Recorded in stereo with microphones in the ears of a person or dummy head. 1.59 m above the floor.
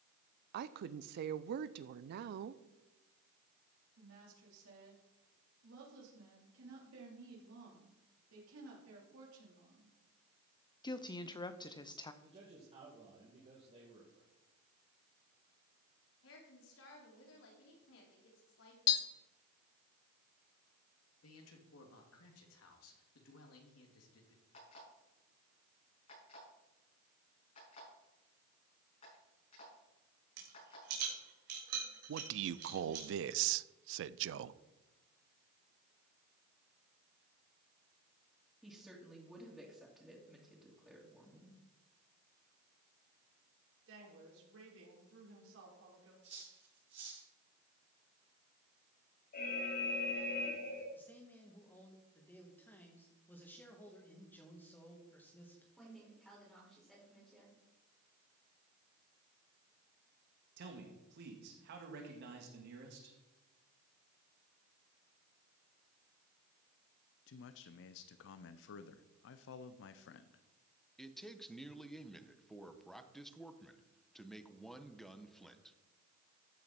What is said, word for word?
I couldn't say a word to her now. The master said, "Loveless men cannot bear need long, they cannot bear fortune long." Guilty interrupted his task. The judges outlawed him because they were afraid. Hair can starve and wither like any plant that gets its life in it. They entered poor Bob Cratchit's house, the dwelling he had visited before. "What do you call this?" said Joe. "He certainly would have accepted it," Matilda declared warmly. Danglars, raving, threw himself on the ghost. The same man who owned the Daily Times was a shareholder in Jones Sow or Smith's. "When did you tell the doc?" she said to Matilda. "Tell me, please, how to recognize the nearest?" Too much amazed to comment further, I followed my friend. It takes nearly a minute for a practiced workman to make one gun flint.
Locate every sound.
0.5 s a woman speaking: 55° right (ahead or behind), 0.6 m
4.0 s a woman speaking: 80° right, 4 m
10.8 s a woman speaking: 25° left (ahead or behind), 0.7 m
12.2 s a man speaking: 30° right (ahead or behind), 2 m
16.2 s a woman speaking: 80° left, 3 m
18.9 s tapping: 60° left (ahead or behind), 1.1 m
21.2 s a man speaking: 85° left, 2.5 m
24.5 s an alarm clock: 45° left (ahead or behind), 7.5 m
30.4 s a rattle: 55° right (ahead or behind), 3 m
32.1 s a man speaking: 75° right (ahead or behind), 0.5 m
38.6 s a woman speaking: 5° right (ahead or behind), 2.5 m
43.9 s a woman speaking: 80° right, 4 m
46.2 s cutlery clinking: 40° right (ahead or behind), 6.5 m
49.3 s an alarm: 55° left (ahead or behind), 2.5 m
51.0 s a man speaking: 10° left (ahead or behind), 2.5 m
55.8 s a woman speaking: 5° left (ahead or behind), 5.5 m
60.6 s a man speaking: 60° right (ahead or behind), 2 m
67.3 s a man speaking: 65° left (ahead or behind), 0.6 m
71.0 s a man speaking: centre (ahead or behind), 1.0 m